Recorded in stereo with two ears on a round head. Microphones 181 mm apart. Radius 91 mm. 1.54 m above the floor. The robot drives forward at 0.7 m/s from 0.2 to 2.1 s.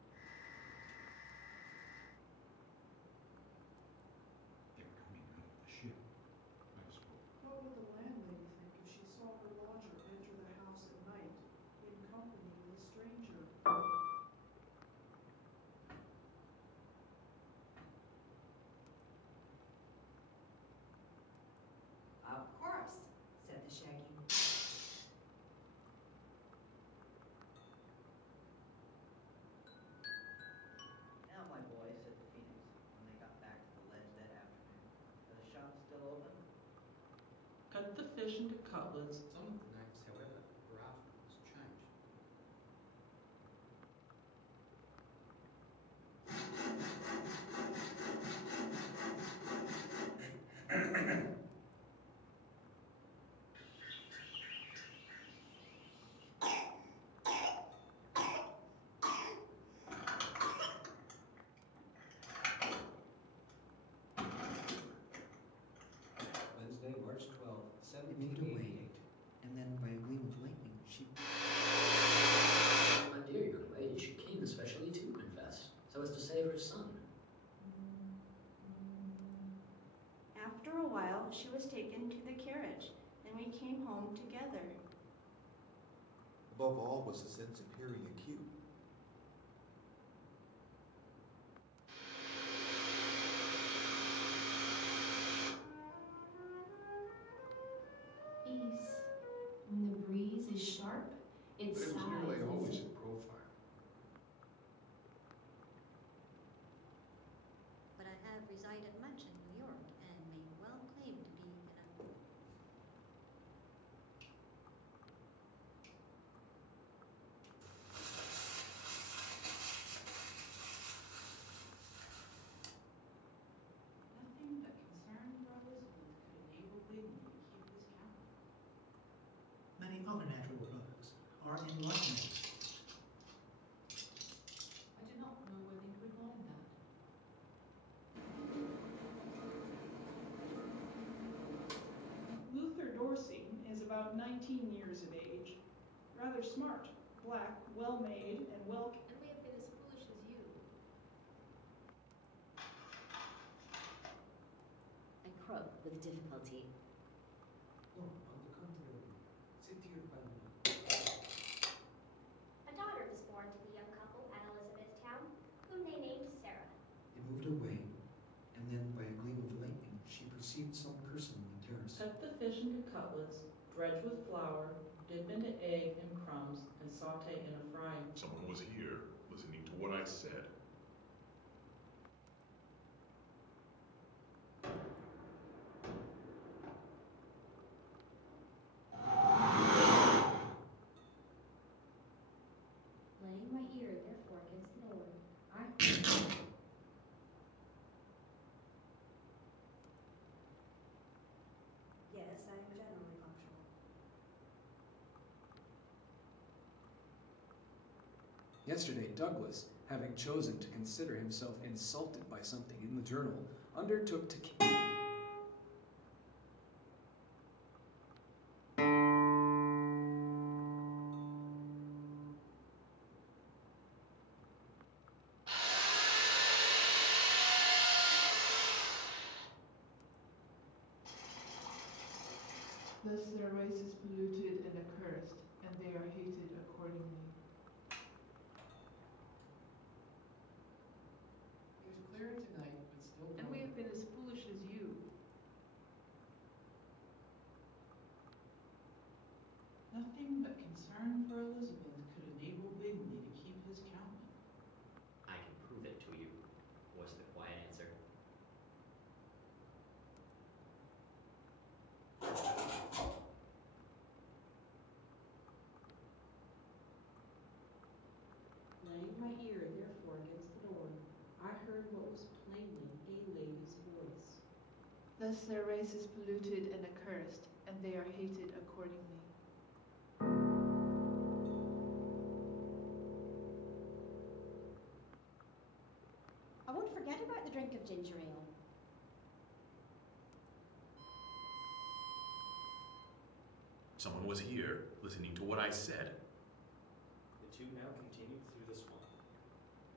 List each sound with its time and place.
4.8 s a man speaking: 80° right, 1.2 m
7.4 s a woman speaking: 40° right (ahead or behind), 0.7 m
13.7 s a piano: 40° left (ahead or behind), 0.7 m
15.9 s a drawer: 10° right (ahead or behind), 1.3 m
22.2 s a woman speaking: 45° left (ahead or behind), 1.8 m
24.3 s breaking glass: 35° left (ahead or behind), 0.9 m
29.7 s a chime: 60° left (ahead or behind), 1.5 m
31.2 s a man speaking: centre (ahead or behind), 2 m
37.7 s a woman speaking: 75° right (ahead or behind), 0.9 m
39.3 s a man speaking: 60° right (ahead or behind), 1.0 m
46.3 s sawing: 55° left (ahead or behind), 0.7 m
50.2 s throat clearing: 15° right (ahead or behind), 1.8 m
53.5 s a bird: 45° left (ahead or behind), 1.9 m
56.4 s a cough: 60° right (ahead or behind), 1.0 m
59.9 s crumpling: 5° left (ahead or behind), 1.7 m
66.5 s a man speaking: 10° left (ahead or behind), 1.6 m
68.1 s a man speaking: 40° left (ahead or behind), 0.7 m
71.2 s a hair dryer: 5° right (ahead or behind), 2 m
73.1 s a man speaking: 5° right (ahead or behind), 1.7 m
77.6 s a phone buzzing: 40° right (ahead or behind), 1.6 m
80.3 s a woman speaking: 10° right (ahead or behind), 0.9 m
86.5 s a man speaking: 25° right (ahead or behind), 0.5 m
91.9 s a hair dryer: 60° right (ahead or behind), 1.1 m
95.6 s a flute: 75° left (ahead or behind), 1.0 m
98.5 s a woman speaking: centre (ahead or behind), 2 m
101.7 s a man speaking: 5° right (ahead or behind), 1.2 m
108.0 s a woman speaking: 70° right (ahead or behind), 0.6 m
112.0 s a finger snap: 20° right (ahead or behind), 0.9 m
117.6 s crumpling: 85° right, 0.7 m
124.1 s a woman speaking: centre (ahead or behind), 2 m
129.8 s a man speaking: 80° right, 1.1 m
131.6 s a pop: 40° right (ahead or behind), 1.0 m
134.9 s a woman speaking: 35° right (ahead or behind), 1.8 m
138.2 s dishes clattering: 20° right (ahead or behind), 1.6 m
142.5 s a woman speaking: 35° left (ahead or behind), 0.8 m
149.1 s a woman speaking: 75° right (ahead or behind), 0.6 m
152.6 s scissors: 60° left (ahead or behind), 0.7 m
155.2 s a woman speaking: 35° right (ahead or behind), 0.6 m
157.9 s a man speaking: 30° right (ahead or behind), 1.7 m
160.7 s a camera shutter: 40° left (ahead or behind), 0.7 m
162.7 s a woman speaking: 15° right (ahead or behind), 2 m
167.1 s a man speaking: 45° left (ahead or behind), 1.4 m
172.0 s a woman speaking: 40° right (ahead or behind), 1.3 m
178.2 s a man speaking: 40° right (ahead or behind), 0.6 m
184.6 s a gunshot: 10° right (ahead or behind), 1.6 m
188.9 s a whoosh: 75° right (ahead or behind), 1.2 m
193.2 s a woman speaking: 20° right (ahead or behind), 2.5 m
195.8 s tearing paper: 80° right, 0.7 m
202.0 s a woman speaking: 25° right (ahead or behind), 1.7 m
208.7 s a man speaking: 15° left (ahead or behind), 0.6 m
214.6 s a guitar: 30° left (ahead or behind), 1.5 m
218.8 s a guitar: 50° left (ahead or behind), 0.6 m
225.5 s a drill: 25° right (ahead or behind), 1.0 m
231.1 s boiling: 55° left (ahead or behind), 1.8 m
233.0 s a woman speaking: 55° left (ahead or behind), 1.0 m
237.9 s a sliding door: 10° right (ahead or behind), 0.6 m
241.8 s a man speaking: centre (ahead or behind), 2 m
243.4 s a woman speaking: 5° right (ahead or behind), 0.7 m
249.9 s a woman speaking: 30° left (ahead or behind), 1.8 m
255.3 s a man speaking: 45° right (ahead or behind), 0.5 m
262.2 s a zipper: 30° left (ahead or behind), 1.2 m
268.8 s a woman speaking: 70° left (ahead or behind), 1.2 m
275.2 s a woman speaking: centre (ahead or behind), 0.7 m
280.2 s a piano: 60° left (ahead or behind), 0.7 m
286.7 s a woman speaking: 20° left (ahead or behind), 0.7 m
291.0 s a violin: 35° right (ahead or behind), 0.5 m
294.0 s a man speaking: 65° right (ahead or behind), 0.6 m
297.4 s a man speaking: 60° left (ahead or behind), 0.8 m